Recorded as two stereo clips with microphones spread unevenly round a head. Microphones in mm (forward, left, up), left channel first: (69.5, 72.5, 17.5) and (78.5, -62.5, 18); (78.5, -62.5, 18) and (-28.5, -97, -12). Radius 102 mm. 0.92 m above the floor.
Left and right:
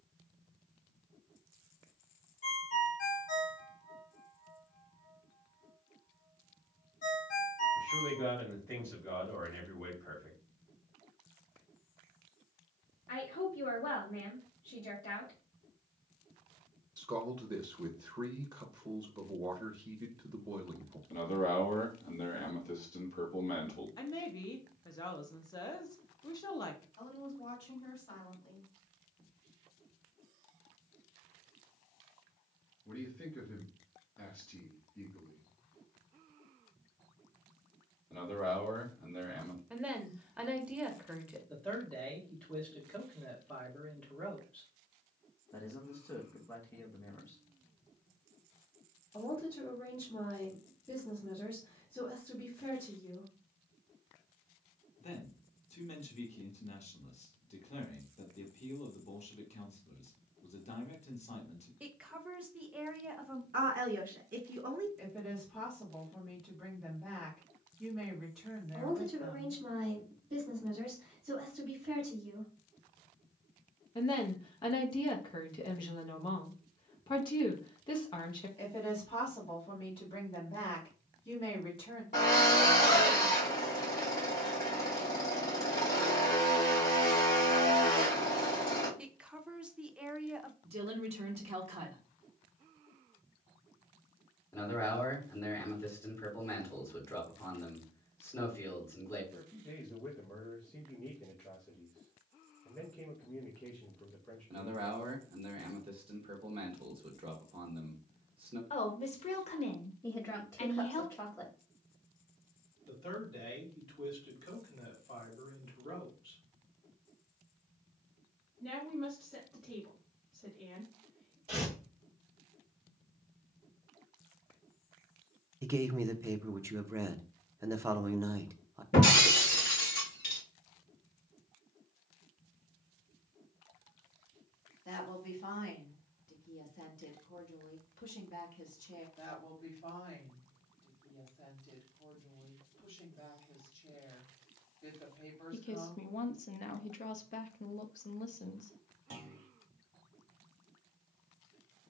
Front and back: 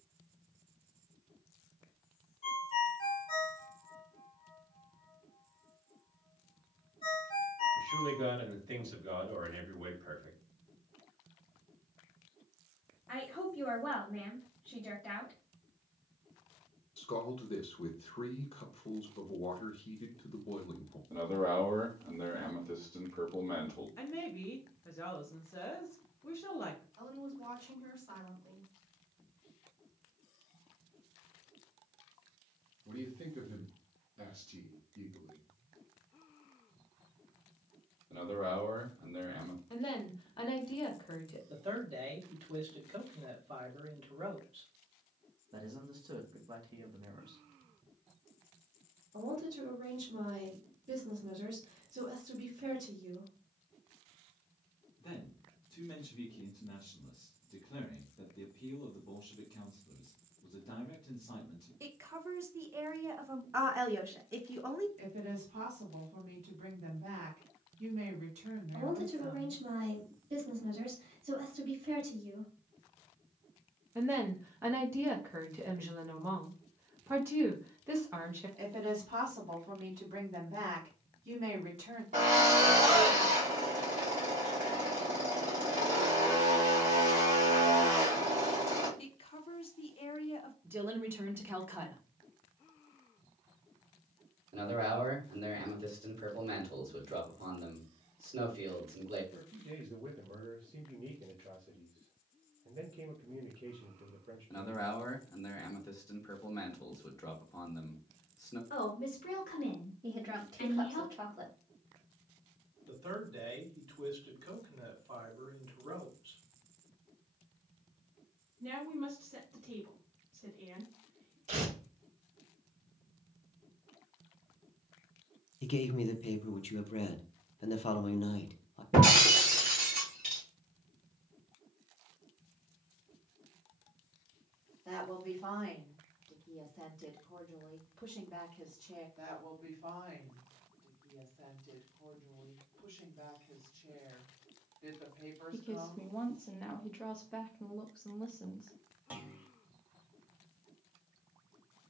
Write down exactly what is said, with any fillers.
Surely God and the things of God are in every way perfect. I hope you are well, ma'am, she jerked out. Scald this with three cupfuls of water heated to the boiling point. Another hour, and their amethyst and purple mantle. And maybe, as Allison says, we shall like it. Ellen was watching her silently. What do you think of him? Asked he eagerly. Another hour, and their amethyst. And then an idea occurred to him. The third day, he twisted coconut fiber into roses. That is understood. Goodbye tea of the mirrors. I wanted to arrange my business matters so as to be fair to you. Then, two Mensheviki internationalists declaring that the appeal of the Bolshevik councillors was a direct incitement to... It covers the area of a... Ah, uh, Alyosha, if you only... If it is possible for me to bring them back, you may return there. I wanted to them. arrange my business matters so as to be fair to you. And then an idea occurred to M. Gillenormand. Pardieu, this armchair... If it is possible for me to bring them back, you may return... It covers the area of... Dylan returned to Calcutta. Another hour, and their amethyst and purple mantles would drop upon them. Snowfields and glaciers. For a few days, the Wickham murder seemed unique in atrocities. And then came a communication from the French... Another hour, and their amethyst and purple mantles would drop upon them. Snow... Oh, Miss Brill, come in. He had drunk two and cups of chocolate. The third day, he twisted coconut fiber into ropes. Now we must set the table, said Anne. He gave me the paper which you have read, and the following night... I... That will be fine, Dickie assented cordially, pushing back his chair. That will be fine, Dickie assented cordially, pushing back his chair. Did the papers He kissed come? me once, and now he draws back and looks and listens.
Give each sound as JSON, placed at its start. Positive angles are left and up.
{"t": 2.4, "sound": "a ringtone", "azimuth_deg": 70, "distance_m": 0.9}
{"t": 7.8, "sound": "a man speaking", "azimuth_deg": 160, "distance_m": 2.5}
{"t": 13.1, "sound": "a woman speaking", "azimuth_deg": 110, "distance_m": 1.3}
{"t": 17.0, "sound": "a man speaking", "azimuth_deg": -25, "distance_m": 0.7}
{"t": 21.1, "sound": "a man speaking", "azimuth_deg": 135, "distance_m": 1.1}
{"t": 24.0, "sound": "a woman speaking", "azimuth_deg": 90, "distance_m": 0.7}
{"t": 27.0, "sound": "a woman speaking", "azimuth_deg": 150, "distance_m": 2.5}
{"t": 32.9, "sound": "a man speaking", "azimuth_deg": 175, "distance_m": 1.0}
{"t": 38.1, "sound": "a man speaking", "azimuth_deg": -170, "distance_m": 2.0}
{"t": 39.7, "sound": "a woman speaking", "azimuth_deg": -15, "distance_m": 0.9}
{"t": 41.5, "sound": "a man speaking", "azimuth_deg": 175, "distance_m": 1.6}
{"t": 45.5, "sound": "a man speaking", "azimuth_deg": 165, "distance_m": 0.8}
{"t": 49.1, "sound": "a woman speaking", "azimuth_deg": 165, "distance_m": 2.0}
{"t": 55.0, "sound": "a man speaking", "azimuth_deg": 85, "distance_m": 1.0}
{"t": 61.8, "sound": "a woman speaking", "azimuth_deg": -160, "distance_m": 0.5}
{"t": 63.5, "sound": "a woman speaking", "azimuth_deg": -105, "distance_m": 1.3}
{"t": 65.0, "sound": "a woman speaking", "azimuth_deg": -175, "distance_m": 1.3}
{"t": 68.7, "sound": "a woman speaking", "azimuth_deg": -140, "distance_m": 1.9}
{"t": 74.0, "sound": "a woman speaking", "azimuth_deg": 145, "distance_m": 0.7}
{"t": 78.6, "sound": "a woman speaking", "azimuth_deg": 160, "distance_m": 1.8}
{"t": 82.1, "sound": "a drill", "azimuth_deg": 150, "distance_m": 2.5}
{"t": 89.0, "sound": "a woman speaking", "azimuth_deg": -10, "distance_m": 0.7}
{"t": 90.6, "sound": "a woman speaking", "azimuth_deg": -110, "distance_m": 1.2}
{"t": 94.5, "sound": "a man speaking", "azimuth_deg": 165, "distance_m": 2.0}
{"t": 99.3, "sound": "a man speaking", "azimuth_deg": 175, "distance_m": 0.7}
{"t": 104.5, "sound": "a man speaking", "azimuth_deg": -50, "distance_m": 0.8}
{"t": 108.7, "sound": "a woman speaking", "azimuth_deg": 55, "distance_m": 0.8}
{"t": 110.0, "sound": "a woman speaking", "azimuth_deg": 160, "distance_m": 1.2}
{"t": 112.9, "sound": "a man speaking", "azimuth_deg": 150, "distance_m": 3.0}
{"t": 118.6, "sound": "a woman speaking", "azimuth_deg": -175, "distance_m": 1.5}
{"t": 121.5, "sound": "tearing paper", "azimuth_deg": -155, "distance_m": 1.9}
{"t": 125.6, "sound": "a man speaking", "azimuth_deg": -15, "distance_m": 0.5}
{"t": 128.9, "sound": "breaking glass", "azimuth_deg": 145, "distance_m": 2.5}
{"t": 134.8, "sound": "a woman speaking", "azimuth_deg": 115, "distance_m": 1.2}
{"t": 139.2, "sound": "a woman speaking", "azimuth_deg": 155, "distance_m": 2.5}
{"t": 145.5, "sound": "a woman speaking", "azimuth_deg": 110, "distance_m": 0.5}
{"t": 149.1, "sound": "a clunk", "azimuth_deg": -80, "distance_m": 1.1}